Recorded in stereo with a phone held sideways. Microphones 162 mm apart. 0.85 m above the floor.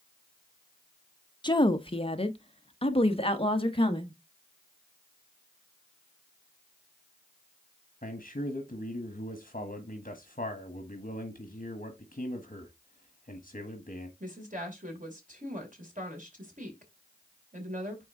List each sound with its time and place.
1.4 s a woman speaking: 30° left (ahead or behind), 0.8 m; by 4.2 s 35° left (ahead or behind), 1.6 m
8.0 s a man speaking: 55° left (ahead or behind), 1.4 m
14.2 s a woman speaking: 55° right (ahead or behind), 3.5 m